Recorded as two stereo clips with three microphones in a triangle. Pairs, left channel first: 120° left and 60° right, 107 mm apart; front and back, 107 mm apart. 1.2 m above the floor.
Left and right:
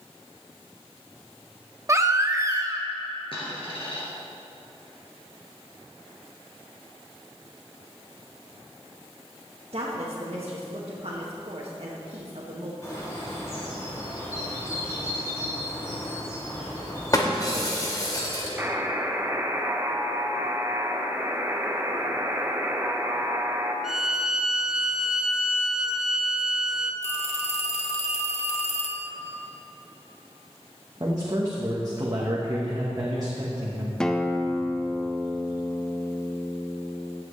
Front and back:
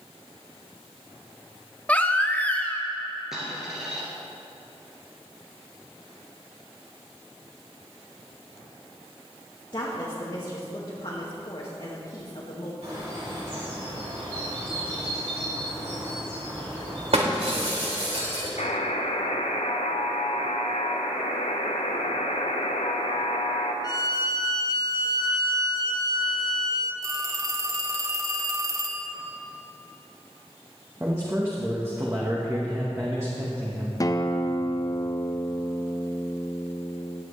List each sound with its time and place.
1.9 s a baby crying: 60° right, 0.7 m
3.3 s a dropped coin: 95° left, 3 m
9.7 s a woman speaking: 40° right, 1.3 m
12.8 s a bird: straight behind, 3.5 m
17.1 s breaking glass: 175° left, 1.9 m
18.6 s a buzzer: 5° left, 0.8 m
23.8 s a violin: 25° left, 0.7 m
27.0 s a phone ringing: 115° left, 0.9 m
31.0 s a man speaking: 115° right, 1.2 m
34.0 s a guitar: 40° left, 0.6 m